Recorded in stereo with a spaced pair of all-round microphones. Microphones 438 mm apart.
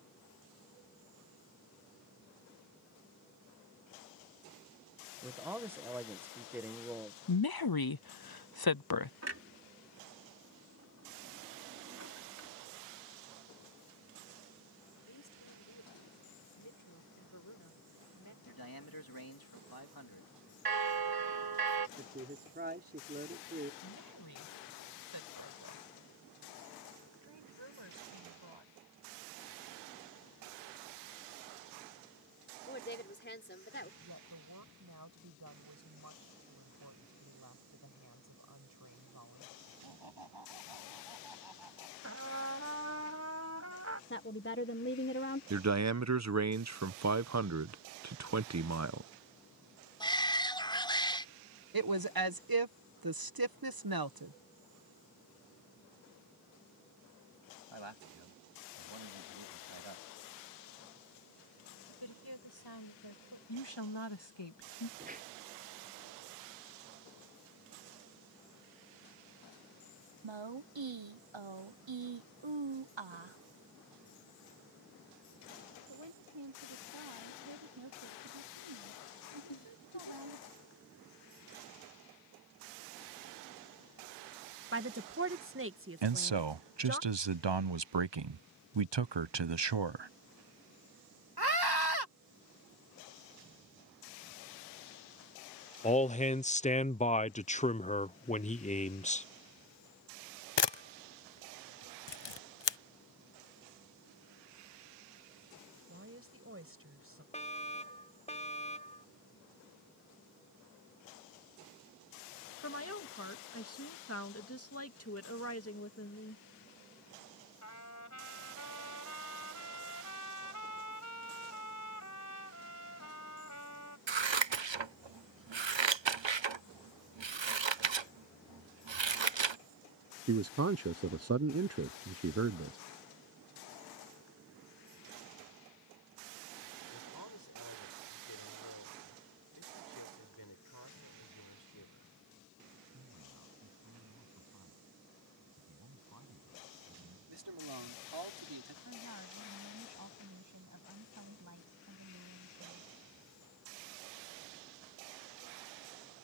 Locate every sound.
5.2 s a man speaking: 5° right (ahead or behind)
7.3 s a woman speaking: 55° left (ahead or behind)
9.2 s a clunk: 35° right (ahead or behind)
15.0 s a woman speaking: 45° left (ahead or behind)
18.4 s a man speaking: 50° left (ahead or behind)
20.6 s a bell: 55° right (ahead or behind)
22.0 s a man speaking: 20° right (ahead or behind)
23.8 s a woman speaking: 55° left (ahead or behind)
27.2 s a woman speaking: 80° right
32.7 s a woman speaking: 25° left (ahead or behind)
34.0 s a woman speaking: 50° right (ahead or behind)
39.6 s laughter: 70° right (ahead or behind)
42.0 s a trumpet: 35° right (ahead or behind)
44.1 s a woman speaking: 25° left (ahead or behind)
45.5 s a man speaking: 40° right (ahead or behind)
50.0 s a shout: 10° left (ahead or behind)
51.7 s a woman speaking: 55° right (ahead or behind)
57.7 s a man speaking: 75° right (ahead or behind)
61.9 s a woman speaking: 60° left (ahead or behind)
63.5 s a woman speaking: 70° left (ahead or behind)
65.0 s a whoosh: 20° right (ahead or behind)
70.2 s a woman speaking: 85° right
75.9 s a woman speaking: 80° right
79.5 s a giggle: 70° left (ahead or behind)
84.7 s a woman speaking: 30° right (ahead or behind)
86.0 s a man speaking: 70° right (ahead or behind)
91.4 s a scream: 60° right (ahead or behind)
95.8 s a man speaking: 15° left (ahead or behind)
100.6 s a camera shutter: 75° left (ahead or behind)
105.9 s a woman speaking: 30° right (ahead or behind)
107.3 s a fire alarm: 15° left (ahead or behind)
112.6 s a woman speaking: 35° left (ahead or behind)
117.6 s a trumpet: 40° left (ahead or behind)
124.1 s scissors: 80° right
130.3 s a man speaking: 35° right (ahead or behind)
136.9 s a man speaking: 50° left (ahead or behind)
142.9 s a man speaking: 40° right (ahead or behind)
147.3 s a man speaking: 70° right (ahead or behind)
148.8 s a woman speaking: 40° right (ahead or behind)